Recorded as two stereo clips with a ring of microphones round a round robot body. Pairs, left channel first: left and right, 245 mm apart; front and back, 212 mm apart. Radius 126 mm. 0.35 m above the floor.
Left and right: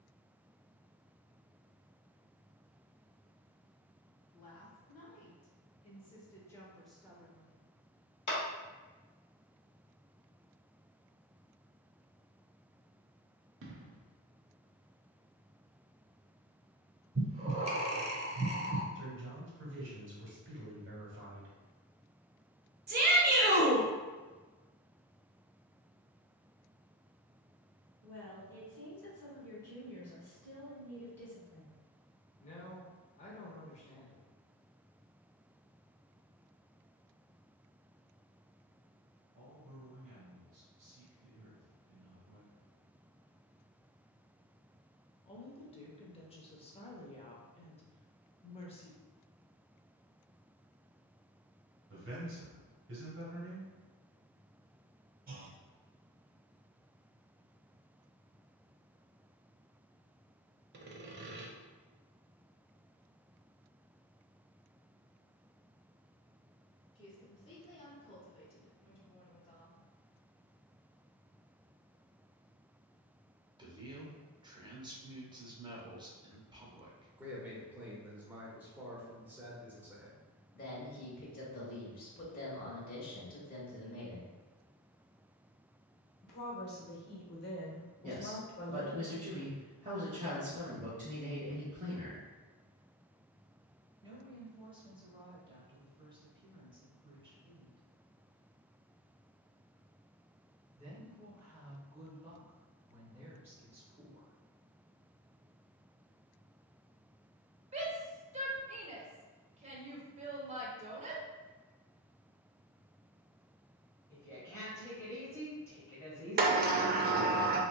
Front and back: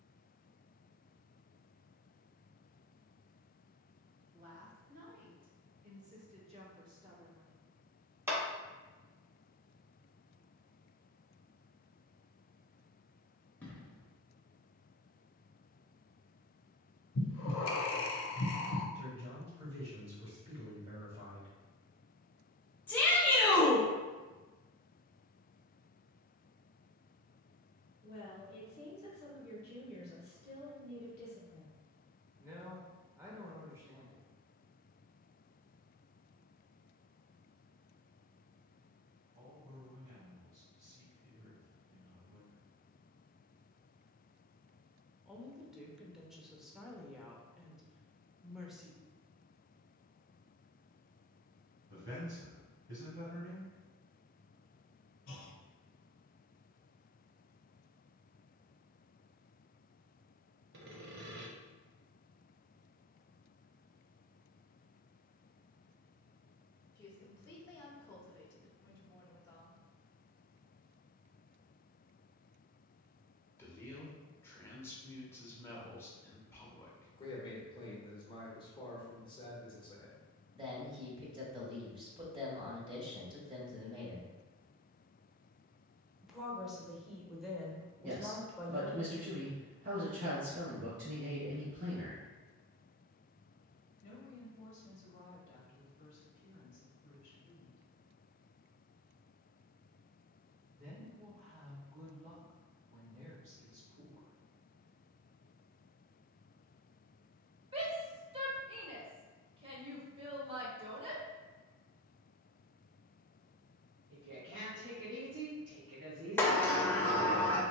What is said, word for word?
Last night, insisted Jumper stubbornly. Sir John's provisions were speedily verified. Damn you! Well, it seems that some of your juniors are still in need of discipline. No, I don't understand it. All burrowing animals seek the earth in hot weather. Only the Duke and Duchess of Snarleyow and Mercy... Avenza? Isn't that her name? She is completely uncultivated, Winterborn went on. DeVille transmutes his metals in public. Great, I made it plain, but his mind was far from the sad business ahead. Then he picked up the leaves, put them on a dish, and took them to the mayor. The progress of the heat within was yes, marked by but Mister Judy, how is a child's spelling book to be made any plainer? No reinforcements arrived after the first appearance of the British fleet. Then we'll have good luck when theirs is poor. Mister Penis! Can you fill my donut? If you can't take it easy, take it as easy as...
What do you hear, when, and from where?
4.3 s a woman speaking: 140° left, 1.9 m; by 7.6 s 90° right, 0.9 m
8.3 s a clap: 105° left, 1.1 m
13.6 s an explosion: 80° right, 0.7 m
17.1 s breathing: 25° right, 0.7 m
18.9 s a man speaking: 120° right, 1.7 m
22.9 s a shout: 75° right, 1.2 m
28.0 s a woman speaking: 25° left, 1.7 m
32.4 s a man speaking: 115° left, 0.9 m
39.4 s a man speaking: 110° right, 1.6 m
45.2 s a woman speaking: 95° left, 0.8 m
51.9 s a man speaking: 110° right, 1.9 m
55.3 s a clunk: 35° right, 0.7 m
60.7 s sawing: 135° right, 0.6 m
67.0 s a woman speaking: 65° left, 1.4 m
73.6 s a man speaking: 55° right, 0.8 m
77.2 s a man speaking: 20° right, 0.9 m
80.5 s a man speaking: 120° left, 1.1 m
86.2 s a woman speaking: 90° left, 1.2 m
88.0 s a man speaking: 140° right, 1.2 m
94.0 s a woman speaking: 30° right, 1.1 m
100.7 s a woman speaking: 165° right, 1.6 m
107.7 s a shout: 135° right, 1.0 m
114.1 s a woman speaking: 165° left, 1.5 m
116.4 s a sliding door: 75° right, 0.5 m